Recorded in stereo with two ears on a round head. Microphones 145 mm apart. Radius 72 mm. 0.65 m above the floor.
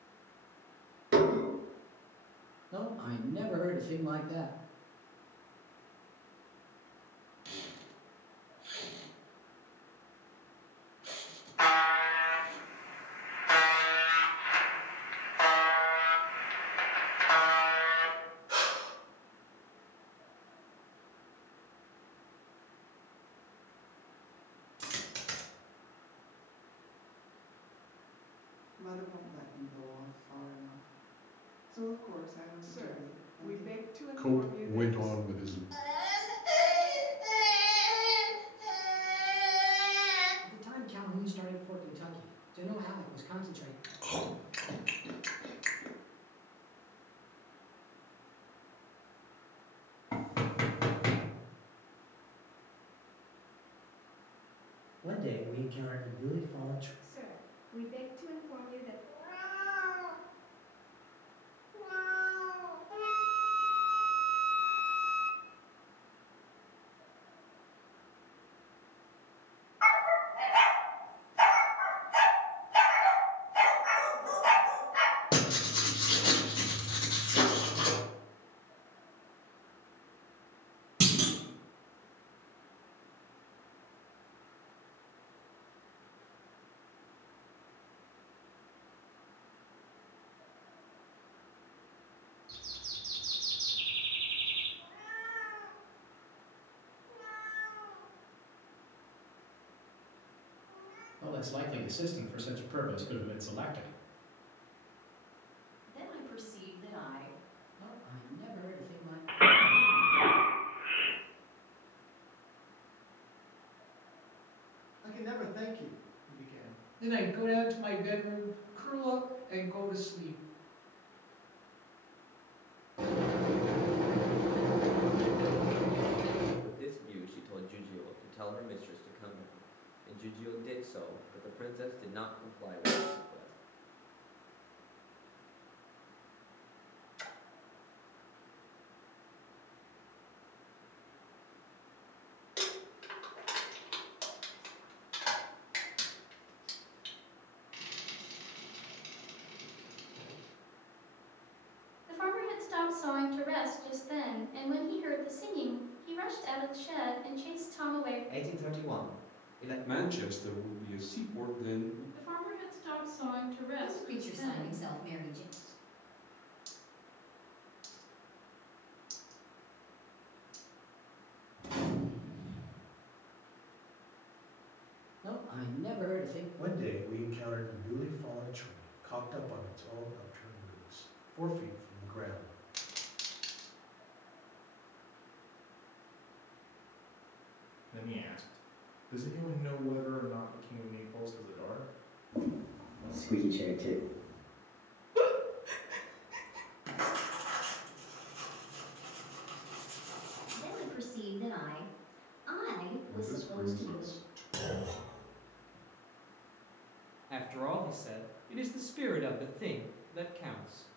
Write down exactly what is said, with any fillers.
No, I never heard a thing like that. Mother won't let me go off far enough. So of course I went to Sir, bed and we did. beg to Cope inform you that went this. on with his. At the time Calhoun started Fort Kentucky, General Halleck was concentrating. One day, we encountered a newly fallen tree. Sir, we beg to inform you that. Well, it's likely the system for such a purpose could have been selected. Then I perceived that I... No, I never heard a thing like... I can never thank you, he began. Then I'd go down to my bedroom, curl up, and go to sleep. With this view, she told Jujio to tell her mistress to come down, and Jujio did so, but the princess did not comply with his request. The farmer had stopped sawing to rest just then, and when he heard the singing, he rushed out of the shed and chased Tom away. eighteen thirty-one. Manchester would be a seaport then. The farmer had stopped sawing to rest. Who the creature signed himself Mary Jane? No, I never heard a thing. One day, we encountered a newly fallen tree, cocked up on its own upturned roots, four feet from the ground. Then he asked, does anyone know whether or not the King of Naples has a daughter? Squeaky chair, too. Then I perceived that I... I was this supposed to be us. the... After all, he said, it is the spirit of the thing that counts.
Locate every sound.
1.1 s dishes clattering: 70° right (ahead or behind), 0.8 m
2.7 s a man speaking: 30° right (ahead or behind), 1.0 m
7.5 s a squeak: 45° right (ahead or behind), 1.2 m
11.6 s a buzzer: 20° left (ahead or behind), 0.7 m
18.5 s breathing: 25° right (ahead or behind), 0.8 m
24.8 s a dropped coin: 75° right (ahead or behind), 0.9 m
28.8 s a woman speaking: 5° right (ahead or behind), 1.5 m
32.6 s a woman speaking: 5° right (ahead or behind), 0.7 m
34.2 s a man speaking: 5° left (ahead or behind), 0.6 m
35.7 s a baby crying: 5° right (ahead or behind), 1.0 m
40.4 s a man speaking: 30° right (ahead or behind), 0.9 m
43.8 s chewing: 5° left (ahead or behind), 0.6 m
50.1 s knocking: 20° left (ahead or behind), 0.6 m
55.0 s a man speaking: 30° right (ahead or behind), 1.2 m
57.0 s a woman speaking: 10° left (ahead or behind), 1.4 m
59.1 s a cat meowing: 25° left (ahead or behind), 0.6 m
62.9 s a flute: 10° left (ahead or behind), 1.4 m
69.8 s a dog barking: 10° left (ahead or behind), 1.3 m
75.3 s writing: 30° left (ahead or behind), 0.7 m
81.0 s a clunk: 40° right (ahead or behind), 1.0 m
92.5 s a bird: 60° right (ahead or behind), 0.6 m
94.8 s a cat meowing: 75° right (ahead or behind), 1.3 m
101.2 s a man speaking: 35° right (ahead or behind), 1.0 m
105.9 s a woman speaking: 5° right (ahead or behind), 1.4 m
107.8 s a man speaking: 50° right (ahead or behind), 2.0 m
109.3 s a scream: 15° right (ahead or behind), 0.9 m
115.0 s a man speaking: 15° left (ahead or behind), 1.2 m
117.0 s a woman speaking: 60° right (ahead or behind), 1.4 m
123.0 s boiling: 25° right (ahead or behind), 0.9 m
126.6 s a man speaking: 10° left (ahead or behind), 0.5 m
132.8 s a snare drum: 60° right (ahead or behind), 0.8 m
137.2 s a splash: 5° left (ahead or behind), 0.5 m
142.6 s crumpling: 5° left (ahead or behind), 1.4 m
147.7 s frying: 55° right (ahead or behind), 1.7 m
152.1 s a woman speaking: 10° right (ahead or behind), 1.9 m
158.3 s a man speaking: 40° left (ahead or behind), 0.8 m
159.8 s a man speaking: 30° left (ahead or behind), 0.8 m
162.1 s a woman speaking: 55° right (ahead or behind), 1.5 m
163.8 s a woman speaking: 55° right (ahead or behind), 1.7 m
165.5 s a dropped coin: 55° right (ahead or behind), 1.0 m
171.6 s a gunshot: 35° right (ahead or behind), 1.0 m
175.2 s a man speaking: 25° right (ahead or behind), 1.2 m
176.6 s a man speaking: 20° right (ahead or behind), 1.0 m
182.7 s a pop: 5° left (ahead or behind), 0.9 m
187.9 s a man speaking: 30° left (ahead or behind), 0.9 m
192.3 s a squeak: 15° right (ahead or behind), 1.3 m
195.2 s a giggle: 30° right (ahead or behind), 0.6 m
196.9 s writing: 40° right (ahead or behind), 0.7 m
200.5 s a woman speaking: 50° right (ahead or behind), 1.6 m
203.1 s a man speaking: 25° right (ahead or behind), 1.6 m
204.5 s a clunk: 20° right (ahead or behind), 0.5 m
207.3 s a man speaking: 5° right (ahead or behind), 0.5 m